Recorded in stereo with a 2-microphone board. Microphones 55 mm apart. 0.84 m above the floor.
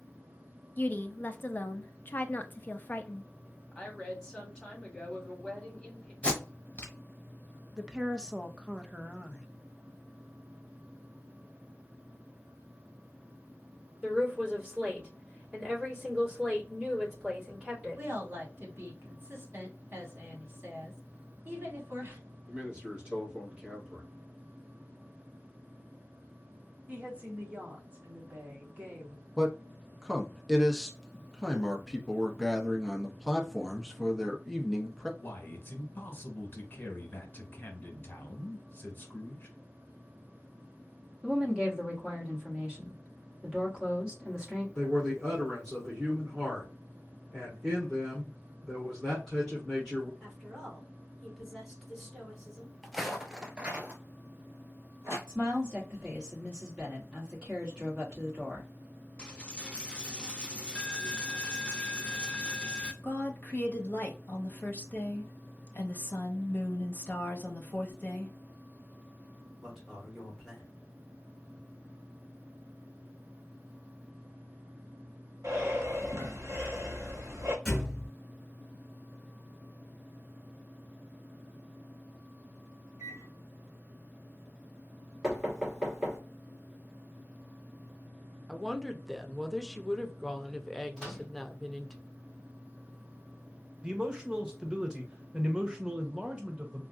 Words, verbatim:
Beauty, left alone, tried not to feel frightened. I read some time ago of a wedding in Paris. The parasol caught her eye. The roof was of slate, and every single slate knew its place and kept it. We all like to be consistent, as Annie says, even if we're... The minister's telephoned Catherine. He had seen the yachts in the bay, game. But come, it is time our people were gathering on the platforms for their evening prep. Why, it's impossible to carry that to Camden Town, said Scrooge. The woman gave the required information. The door closed, and the strength... They were the utterance of the human heart, and in them there was that touch of nature... After all, he possessed the stoicism. Smiles decked the face of Missus Bennet as the carriage drove up to the door. God created light on the first day, and the sun, moon, and stars on the fourth day. What are your plans? I wondered then whether she would have gone if Agnes had not been in. The emotional stability and emotional enlargement of the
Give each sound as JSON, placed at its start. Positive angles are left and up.
{"t": 0.8, "sound": "a woman speaking", "side_deg": 35, "distance_m": 0.5}
{"t": 3.7, "sound": "a woman speaking", "side_deg": 15, "distance_m": 2.5}
{"t": 6.2, "sound": "tape being pulled", "side_deg": 25, "distance_m": 1.3}
{"t": 7.8, "sound": "a woman speaking", "side_deg": -10, "distance_m": 0.5}
{"t": 14.0, "sound": "a woman speaking", "side_deg": -10, "distance_m": 2.5}
{"t": 17.9, "sound": "a woman speaking", "side_deg": -40, "distance_m": 1.7}
{"t": 22.5, "sound": "a man speaking", "side_deg": -20, "distance_m": 1.5}
{"t": 26.9, "sound": "a woman speaking", "side_deg": -25, "distance_m": 1.6}
{"t": 29.4, "sound": "a man speaking", "side_deg": 5, "distance_m": 0.7}
{"t": 35.2, "sound": "a man speaking", "side_deg": 40, "distance_m": 1.1}
{"t": 41.2, "sound": "a woman speaking", "side_deg": -10, "distance_m": 1.7}
{"t": 44.8, "sound": "a man speaking", "side_deg": 5, "distance_m": 1.6}
{"t": 50.2, "sound": "a woman speaking", "side_deg": 0, "distance_m": 2.5}
{"t": 52.8, "sound": "footsteps", "side_deg": 0, "distance_m": 1.0}
{"t": 55.3, "sound": "a woman speaking", "side_deg": -15, "distance_m": 1.7}
{"t": 59.2, "sound": "a dropped coin", "side_deg": 20, "distance_m": 0.5}
{"t": 63.0, "sound": "a woman speaking", "side_deg": 35, "distance_m": 1.1}
{"t": 69.6, "sound": "a man speaking", "side_deg": 5, "distance_m": 2.0}
{"t": 75.4, "sound": "breathing", "side_deg": -65, "distance_m": 0.9}
{"t": 77.7, "sound": "a thud", "side_deg": 10, "distance_m": 2.0}
{"t": 83.0, "sound": "a microwave", "side_deg": -55, "distance_m": 1.1}
{"t": 85.2, "sound": "knocking", "side_deg": -10, "distance_m": 1.9}
{"t": 88.5, "sound": "a woman speaking", "side_deg": 0, "distance_m": 0.6}
{"t": 91.0, "sound": "a microwave", "side_deg": 10, "distance_m": 2.5}
{"t": 93.8, "sound": "a man speaking", "side_deg": -15, "distance_m": 0.9}